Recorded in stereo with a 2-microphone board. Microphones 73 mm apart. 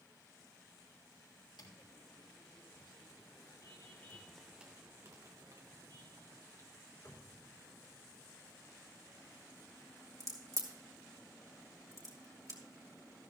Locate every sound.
1.6 s footsteps: 75° left (ahead or behind), 4.5 m; by 6.7 s 70° right (ahead or behind), 3.5 m
7.0 s a cupboard door: 45° left (ahead or behind), 2.5 m
10.2 s a crack: 55° right (ahead or behind), 2 m